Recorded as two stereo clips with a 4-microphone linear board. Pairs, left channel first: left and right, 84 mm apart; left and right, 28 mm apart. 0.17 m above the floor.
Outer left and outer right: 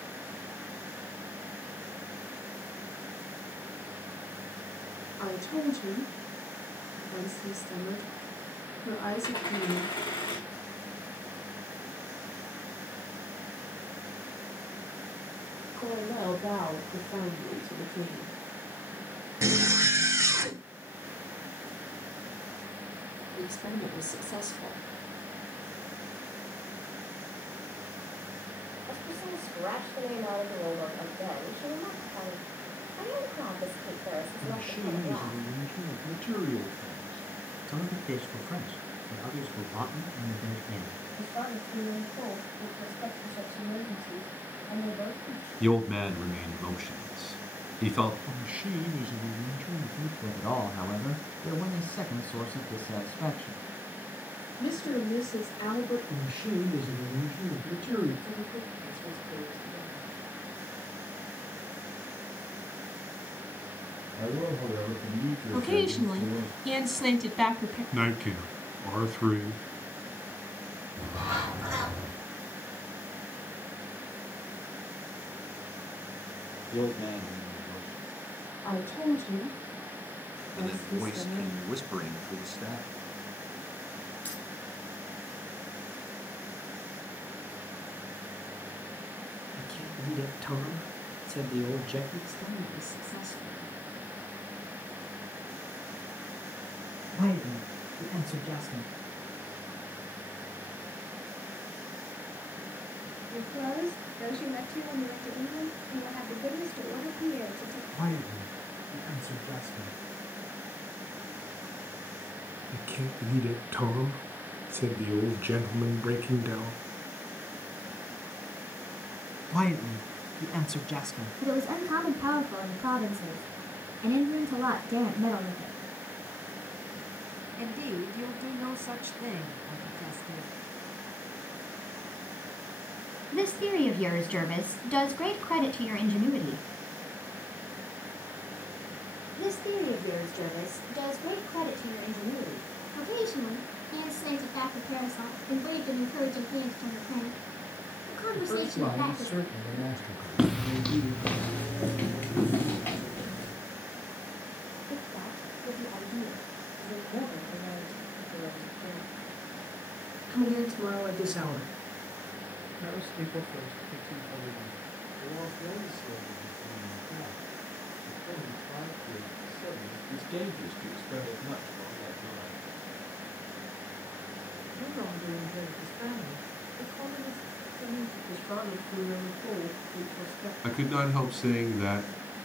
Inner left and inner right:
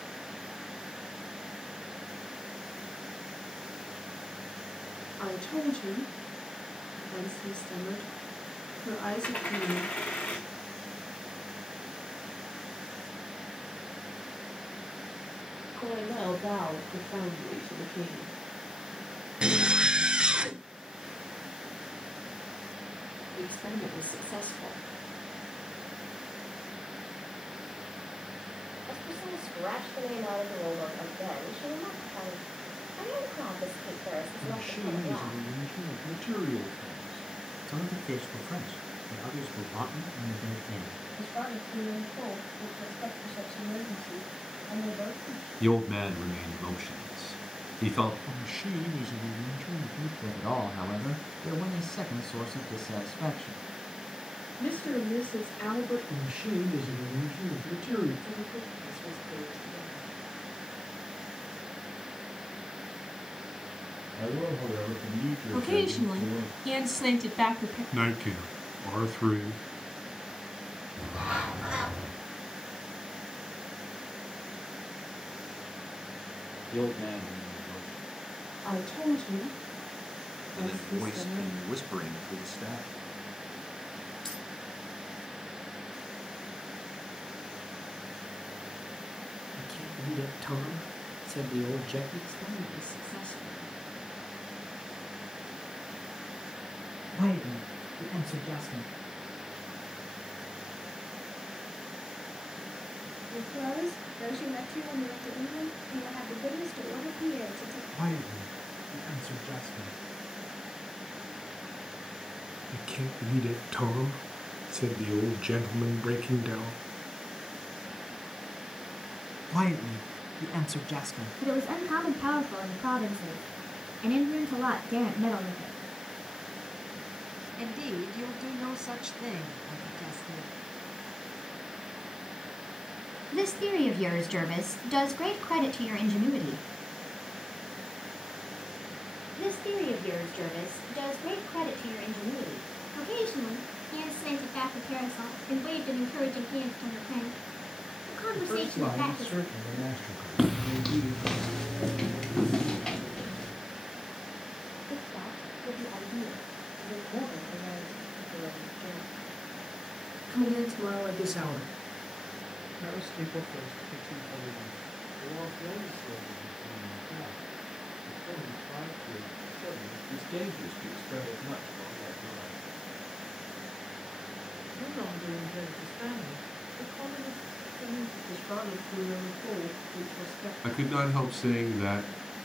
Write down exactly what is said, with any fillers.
I told you, Wesley stammered. Her eyes appeared. Coronel bowed profoundly to the king. The experiment was successful. As Priscilla scratched the name out of the rulebook again, she remarked how I don't confiscate Ferris as left the public law. Material things. Some of the fish were fresh, and others were rotten and the dead end. His father flew in full with respect to such emergencies, and they both. The old man remained motionless. He felt the machine is a internal. With it all, however, there went a second source of dissatisfaction. Mister and Missus Albert. The machine is an internal material. Occasionally, Ian slanted back the picture. Night camp, R three. The old man. I told you. And that voice came whispering through the staff. I can't read it, Tom, said the old Jackie. Finally successful. Wait a minute, answered Jasmine. Your clothes, those you left here when you went to England, and you'll have the goodness to order Pierre to take. Wait a minute, answered Jasmine. I can't read it, Tom, said the old gentleman, breaking down. Quietly, he answered Jasper. But it was uncommon powerful in the provinces. An Indian Talat daren't meddle with it. Indeed, you'll do no such thing, I protested. This theory of yours, Jervis, does great credit to your ingenuity. This theory of yours, Jervis, does great credit to your ingenuity. Occasionally, Anne slanted back the parasol and waved an encouraging hand from her pen. The conversation practiced. Come again tomorrow at this hour. That was April first, fifteen forty-one. The Los Angeles soldiers between the town. five to seven. It's dangerous to experiment much along that line. No longer in Jervis's family. The colonists his father flew in the pole, which was I could not help saying that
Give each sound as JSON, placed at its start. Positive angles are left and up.
{"t": 5.2, "sound": "a woman speaking", "side_deg": 35, "distance_m": 2.5}
{"t": 9.2, "sound": "a dropped coin", "side_deg": 55, "distance_m": 1.8}
{"t": 15.8, "sound": "a woman speaking", "side_deg": 40, "distance_m": 5.0}
{"t": 19.4, "sound": "a zipper", "side_deg": -35, "distance_m": 0.6}
{"t": 23.4, "sound": "a woman speaking", "side_deg": 60, "distance_m": 4.0}
{"t": 28.9, "sound": "a woman speaking", "side_deg": -25, "distance_m": 6.0}
{"t": 34.4, "sound": "a man speaking", "side_deg": 15, "distance_m": 4.0}
{"t": 37.7, "sound": "a man speaking", "side_deg": -10, "distance_m": 1.4}
{"t": 41.2, "sound": "a woman speaking", "side_deg": 30, "distance_m": 7.0}
{"t": 45.6, "sound": "a man speaking", "side_deg": 0, "distance_m": 1.4}
{"t": 48.3, "sound": "a man speaking", "side_deg": -15, "distance_m": 1.0}
{"t": 50.2, "sound": "a man speaking", "side_deg": 20, "distance_m": 1.0}
{"t": 54.6, "sound": "a woman speaking", "side_deg": 70, "distance_m": 4.0}
{"t": 56.1, "sound": "a man speaking", "side_deg": -15, "distance_m": 3.0}
{"t": 58.2, "sound": "a woman speaking", "side_deg": -20, "distance_m": 5.0}
{"t": 64.2, "sound": "a man speaking", "side_deg": -35, "distance_m": 4.5}
{"t": 65.5, "sound": "a woman speaking", "side_deg": 0, "distance_m": 1.3}
{"t": 67.9, "sound": "a man speaking", "side_deg": -5, "distance_m": 1.1}
{"t": 71.0, "sound": "a bird", "side_deg": -35, "distance_m": 5.0}
{"t": 76.7, "sound": "a man speaking", "side_deg": 65, "distance_m": 4.5}
{"t": 78.6, "sound": "a woman speaking", "side_deg": 25, "distance_m": 6.0}
{"t": 80.5, "sound": "a man speaking", "side_deg": 0, "distance_m": 1.6}
{"t": 84.2, "sound": "keys jangling", "side_deg": 20, "distance_m": 4.0}
{"t": 89.6, "sound": "a man speaking", "side_deg": 10, "distance_m": 2.0}
{"t": 92.1, "sound": "a woman speaking", "side_deg": 45, "distance_m": 2.0}
{"t": 97.1, "sound": "a man speaking", "side_deg": 15, "distance_m": 4.0}
{"t": 103.3, "sound": "a woman speaking", "side_deg": 10, "distance_m": 3.0}
{"t": 107.9, "sound": "a man speaking", "side_deg": 35, "distance_m": 2.5}
{"t": 112.7, "sound": "a man speaking", "side_deg": -30, "distance_m": 1.4}
{"t": 119.5, "sound": "a man speaking", "side_deg": 5, "distance_m": 1.1}
{"t": 121.4, "sound": "a woman speaking", "side_deg": -40, "distance_m": 1.8}
{"t": 127.6, "sound": "a woman speaking", "side_deg": -30, "distance_m": 1.2}
{"t": 133.3, "sound": "a woman speaking", "side_deg": 15, "distance_m": 1.1}
{"t": 139.4, "sound": "a woman speaking", "side_deg": 50, "distance_m": 4.5}
{"t": 142.9, "sound": "a woman speaking", "side_deg": 45, "distance_m": 1.8}
{"t": 148.3, "sound": "a man speaking", "side_deg": 40, "distance_m": 2.5}
{"t": 150.4, "sound": "footsteps", "side_deg": -10, "distance_m": 0.5}
{"t": 154.9, "sound": "a woman speaking", "side_deg": 70, "distance_m": 4.5}
{"t": 160.3, "sound": "a man speaking", "side_deg": -10, "distance_m": 2.5}
{"t": 162.8, "sound": "a man speaking", "side_deg": -25, "distance_m": 2.5}
{"t": 165.2, "sound": "a man speaking", "side_deg": 65, "distance_m": 3.5}
{"t": 170.1, "sound": "a man speaking", "side_deg": 0, "distance_m": 5.5}
{"t": 174.8, "sound": "a woman speaking", "side_deg": -40, "distance_m": 2.5}
{"t": 178.3, "sound": "a woman speaking", "side_deg": 25, "distance_m": 1.9}
{"t": 180.6, "sound": "a man speaking", "side_deg": -5, "distance_m": 1.7}